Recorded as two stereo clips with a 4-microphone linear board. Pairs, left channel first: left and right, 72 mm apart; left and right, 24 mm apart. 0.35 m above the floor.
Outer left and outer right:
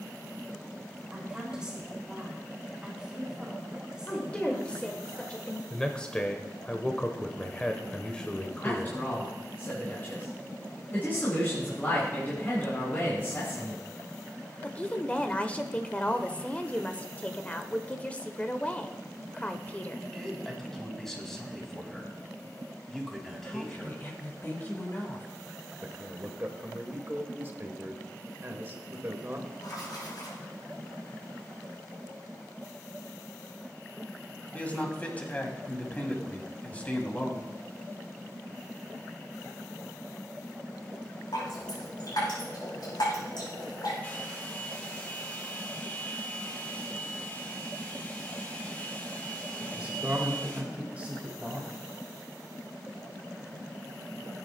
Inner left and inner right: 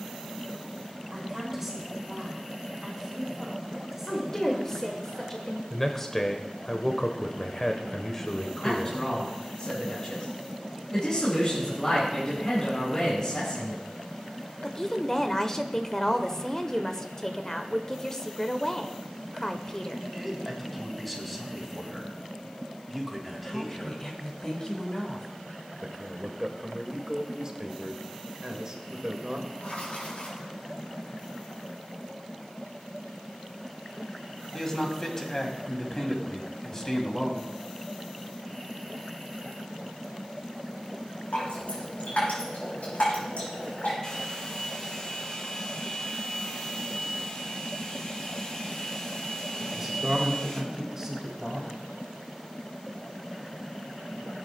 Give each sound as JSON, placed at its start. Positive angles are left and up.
{"t": 1.1, "sound": "a woman speaking", "side_deg": -10, "distance_m": 3.5}
{"t": 4.1, "sound": "a woman speaking", "side_deg": 20, "distance_m": 1.4}
{"t": 5.7, "sound": "a man speaking", "side_deg": 15, "distance_m": 1.0}
{"t": 8.6, "sound": "a man speaking", "side_deg": 30, "distance_m": 3.5}
{"t": 14.6, "sound": "a woman speaking", "side_deg": 20, "distance_m": 0.8}
{"t": 20.0, "sound": "a man speaking", "side_deg": 5, "distance_m": 2.5}
{"t": 23.4, "sound": "a woman speaking", "side_deg": 30, "distance_m": 3.0}
{"t": 25.8, "sound": "a man speaking", "side_deg": -30, "distance_m": 1.5}
{"t": 29.6, "sound": "writing", "side_deg": 65, "distance_m": 6.0}
{"t": 34.5, "sound": "a man speaking", "side_deg": 25, "distance_m": 2.0}
{"t": 41.3, "sound": "dripping", "side_deg": 75, "distance_m": 6.0}
{"t": 44.0, "sound": "a hair dryer", "side_deg": 25, "distance_m": 6.0}
{"t": 49.6, "sound": "a man speaking", "side_deg": -20, "distance_m": 2.0}